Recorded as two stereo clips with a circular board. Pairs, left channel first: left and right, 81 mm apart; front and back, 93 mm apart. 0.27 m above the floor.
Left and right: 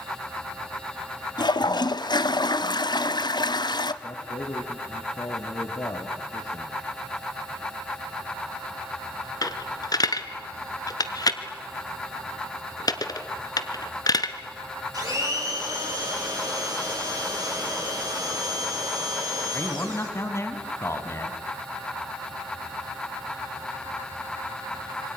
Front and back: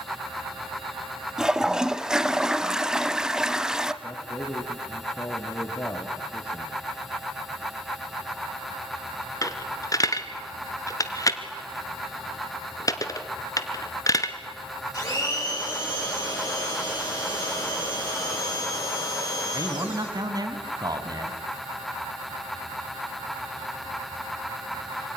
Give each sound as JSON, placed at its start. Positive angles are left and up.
{"t": 1.4, "sound": "a toilet flushing", "azimuth_deg": 100, "distance_m": 0.7}
{"t": 4.0, "sound": "a man speaking", "azimuth_deg": 60, "distance_m": 1.8}
{"t": 9.4, "sound": "a dropped coin", "azimuth_deg": 50, "distance_m": 1.4}
{"t": 14.9, "sound": "a blender", "azimuth_deg": -55, "distance_m": 8.5}
{"t": 19.5, "sound": "a man speaking", "azimuth_deg": 140, "distance_m": 2.5}